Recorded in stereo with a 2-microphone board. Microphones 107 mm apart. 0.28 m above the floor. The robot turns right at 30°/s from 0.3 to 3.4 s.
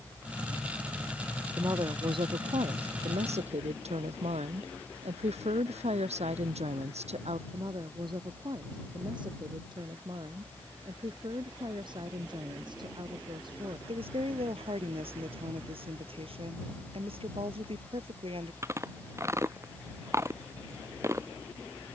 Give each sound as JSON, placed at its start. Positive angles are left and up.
{"t": 1.6, "sound": "a woman speaking", "azimuth_deg": -145}
{"t": 7.5, "sound": "a woman speaking", "side_deg": -45}
{"t": 13.9, "sound": "a woman speaking", "side_deg": -60}
{"t": 18.6, "sound": "chewing", "side_deg": -25}